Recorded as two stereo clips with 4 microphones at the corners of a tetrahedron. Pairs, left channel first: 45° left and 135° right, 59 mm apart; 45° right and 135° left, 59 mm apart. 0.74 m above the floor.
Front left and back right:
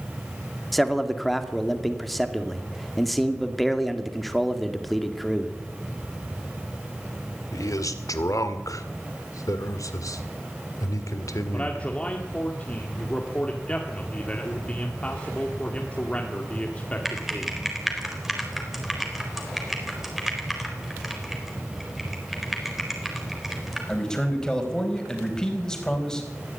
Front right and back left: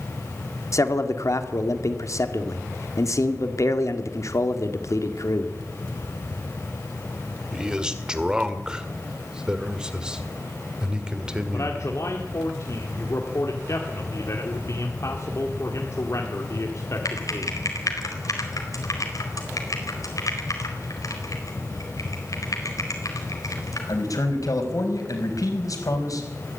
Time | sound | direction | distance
0.7 | a man speaking | 45° right | 2.0 m
7.5 | a man speaking | 60° left | 1.9 m
11.5 | a man speaking | 25° right | 2 m
17.1 | typing on a keyboard | 50° right | 4 m
23.9 | a man speaking | 35° right | 4.5 m